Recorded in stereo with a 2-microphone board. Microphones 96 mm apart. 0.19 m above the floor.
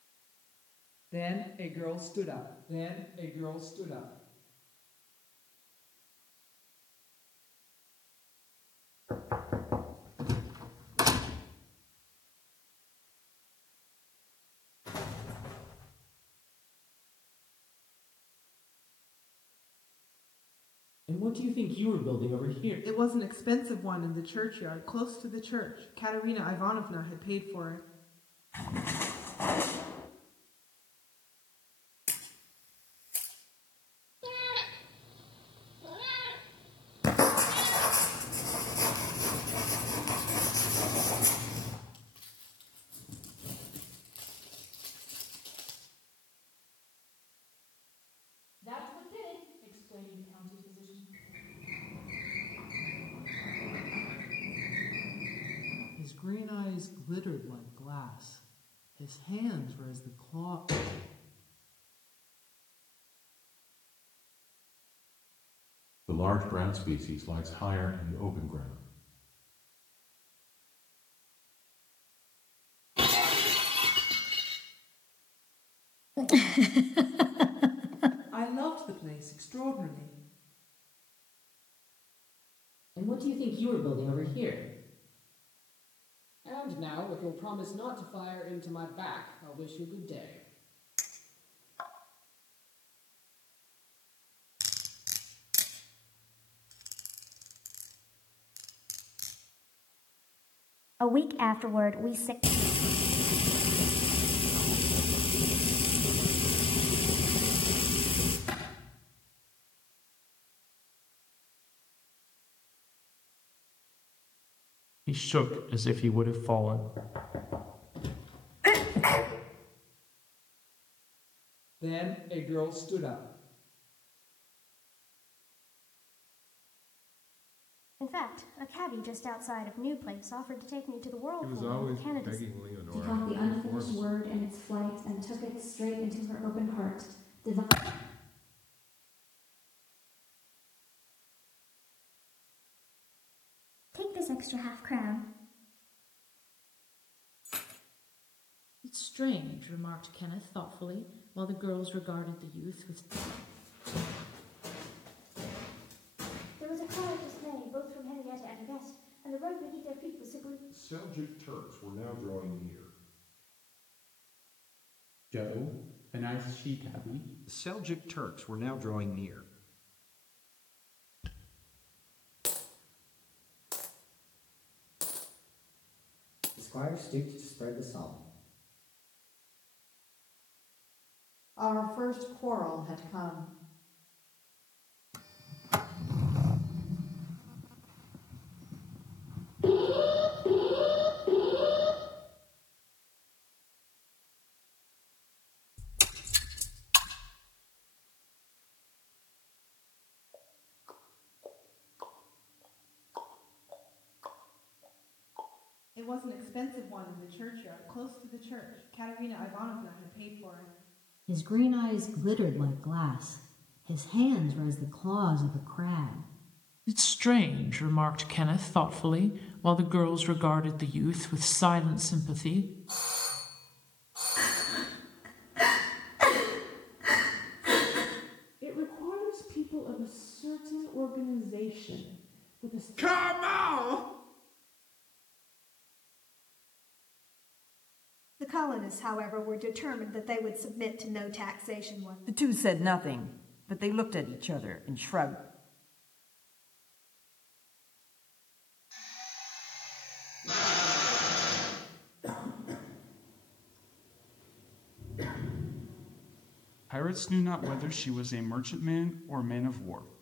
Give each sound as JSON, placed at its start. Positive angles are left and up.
{"t": 1.1, "sound": "a woman speaking", "side_deg": 20, "distance_m": 3.5}
{"t": 2.7, "sound": "a woman speaking", "side_deg": 75, "distance_m": 8.0}
{"t": 9.1, "sound": "knocking", "side_deg": -40, "distance_m": 1.0}
{"t": 14.9, "sound": "an explosion", "side_deg": 40, "distance_m": 4.0}
{"t": 21.1, "sound": "a man speaking", "side_deg": 60, "distance_m": 4.5}
{"t": 22.9, "sound": "a woman speaking", "side_deg": 55, "distance_m": 2.0}
{"t": 28.5, "sound": "a splash", "side_deg": 25, "distance_m": 1.3}
{"t": 32.1, "sound": "a camera shutter", "side_deg": 20, "distance_m": 3.5}
{"t": 34.2, "sound": "a cat meowing", "side_deg": -65, "distance_m": 1.4}
{"t": 37.0, "sound": "writing", "side_deg": 40, "distance_m": 3.0}
{"t": 41.9, "sound": "crumpling", "side_deg": 65, "distance_m": 4.5}
{"t": 48.6, "sound": "a woman speaking", "side_deg": 85, "distance_m": 8.5}
{"t": 51.1, "sound": "a squeak", "side_deg": 55, "distance_m": 6.5}
{"t": 56.0, "sound": "a woman speaking", "side_deg": 55, "distance_m": 2.5}
{"t": 60.7, "sound": "a gunshot", "side_deg": 50, "distance_m": 3.5}
{"t": 66.1, "sound": "a man speaking", "side_deg": 35, "distance_m": 4.5}
{"t": 73.0, "sound": "breaking glass", "side_deg": -80, "distance_m": 2.5}
{"t": 76.2, "sound": "a giggle", "side_deg": -5, "distance_m": 0.8}
{"t": 78.3, "sound": "a woman speaking", "side_deg": 25, "distance_m": 3.5}
{"t": 83.0, "sound": "a man speaking", "side_deg": 45, "distance_m": 8.0}
{"t": 86.5, "sound": "a man speaking", "side_deg": 80, "distance_m": 6.5}
{"t": 91.0, "sound": "a clink", "side_deg": 30, "distance_m": 1.7}
{"t": 94.6, "sound": "cutlery clinking", "side_deg": -35, "distance_m": 1.5}
{"t": 101.0, "sound": "a woman speaking", "side_deg": -20, "distance_m": 1.0}
{"t": 102.4, "sound": "frying", "side_deg": 75, "distance_m": 1.9}
{"t": 108.5, "sound": "a clap", "side_deg": 15, "distance_m": 6.5}
{"t": 115.1, "sound": "a man speaking", "side_deg": 5, "distance_m": 1.6}
{"t": 117.0, "sound": "knocking", "side_deg": 65, "distance_m": 1.6}
{"t": 118.6, "sound": "a sneeze", "side_deg": 30, "distance_m": 1.3}
{"t": 121.8, "sound": "a woman speaking", "side_deg": 70, "distance_m": 5.0}
{"t": 128.0, "sound": "a woman speaking", "side_deg": 25, "distance_m": 1.8}
{"t": 131.4, "sound": "a man speaking", "side_deg": -25, "distance_m": 3.0}
{"t": 132.9, "sound": "a woman speaking", "side_deg": 40, "distance_m": 7.0}
{"t": 137.7, "sound": "a clap", "side_deg": 55, "distance_m": 1.6}
{"t": 143.9, "sound": "a woman speaking", "side_deg": -25, "distance_m": 2.5}
{"t": 147.4, "sound": "keys jangling", "side_deg": -5, "distance_m": 1.2}
{"t": 148.8, "sound": "a woman speaking", "side_deg": 55, "distance_m": 2.0}
{"t": 153.1, "sound": "footsteps", "side_deg": 25, "distance_m": 4.5}
{"t": 156.6, "sound": "a woman speaking", "side_deg": 40, "distance_m": 8.5}
{"t": 160.7, "sound": "a man speaking", "side_deg": 75, "distance_m": 8.0}
{"t": 165.3, "sound": "a man speaking", "side_deg": -25, "distance_m": 4.0}
{"t": 167.5, "sound": "a man speaking", "side_deg": 10, "distance_m": 1.7}
{"t": 171.2, "sound": "a dropped coin", "side_deg": 5, "distance_m": 1.8}
{"t": 176.6, "sound": "a man speaking", "side_deg": 75, "distance_m": 9.0}
{"t": 181.6, "sound": "a woman speaking", "side_deg": 35, "distance_m": 7.0}
{"t": 185.1, "sound": "a sliding door", "side_deg": -35, "distance_m": 0.5}
{"t": 189.6, "sound": "an alarm", "side_deg": 60, "distance_m": 5.0}
{"t": 195.8, "sound": "a splash", "side_deg": -25, "distance_m": 0.8}
{"t": 200.3, "sound": "ticking", "side_deg": -15, "distance_m": 2.5}
{"t": 206.0, "sound": "a woman speaking", "side_deg": 50, "distance_m": 5.5}
{"t": 211.3, "sound": "a woman speaking", "side_deg": -50, "distance_m": 1.6}
{"t": 216.9, "sound": "a woman speaking", "side_deg": 5, "distance_m": 1.2}
{"t": 222.9, "sound": "a doorbell", "side_deg": 55, "distance_m": 7.0}
{"t": 224.4, "sound": "crying", "side_deg": 10, "distance_m": 6.0}
{"t": 228.6, "sound": "a woman speaking", "side_deg": 70, "distance_m": 3.0}
{"t": 233.0, "sound": "a shout", "side_deg": -10, "distance_m": 3.0}
{"t": 238.4, "sound": "a woman speaking", "side_deg": -10, "distance_m": 1.8}
{"t": 242.3, "sound": "a woman speaking", "side_deg": -15, "distance_m": 1.0}
{"t": 248.9, "sound": "a drill", "side_deg": 80, "distance_m": 9.0}
{"t": 252.2, "sound": "a cough", "side_deg": 55, "distance_m": 5.0}
{"t": 256.9, "sound": "a man speaking", "side_deg": 10, "distance_m": 1.2}